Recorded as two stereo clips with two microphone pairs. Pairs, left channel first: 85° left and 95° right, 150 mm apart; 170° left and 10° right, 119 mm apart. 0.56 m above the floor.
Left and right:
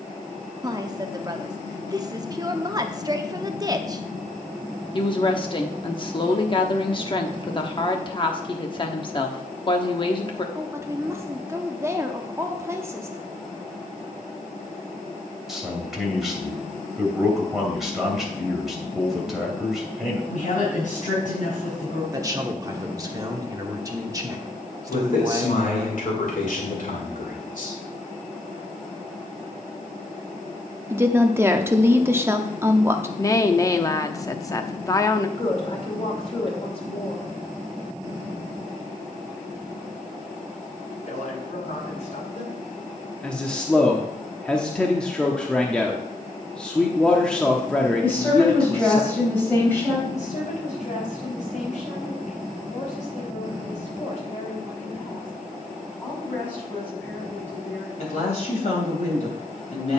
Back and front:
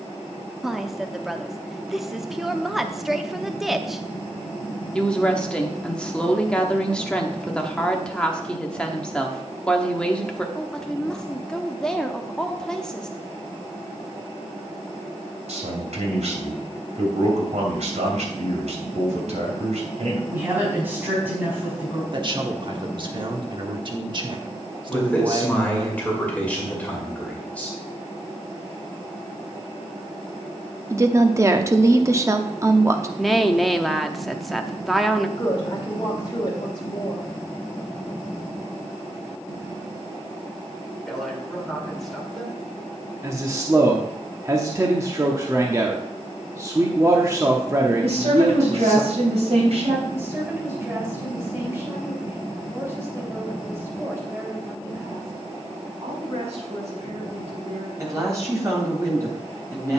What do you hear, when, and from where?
0.6 s a woman speaking: 95° right, 0.6 m
4.9 s a woman speaking: 90° left, 1.0 m
10.6 s a woman speaking: 115° right, 0.8 m
15.5 s a man speaking: 5° right, 2.5 m
20.3 s a woman speaking: 55° left, 4 m
22.1 s a man speaking: 35° right, 1.2 m
24.9 s a man speaking: 90° left, 2 m
30.9 s a woman speaking: 35° right, 0.7 m
33.2 s a woman speaking: 75° left, 0.6 m
35.4 s a woman speaking: 125° left, 2 m
41.1 s a man speaking: 80° left, 2.5 m
43.2 s a man speaking: 10° left, 0.8 m
48.0 s a woman speaking: 10° left, 3 m
50.1 s a woman speaking: 50° left, 4 m
56.0 s a woman speaking: 10° left, 5 m
58.0 s a woman speaking: 50° left, 3 m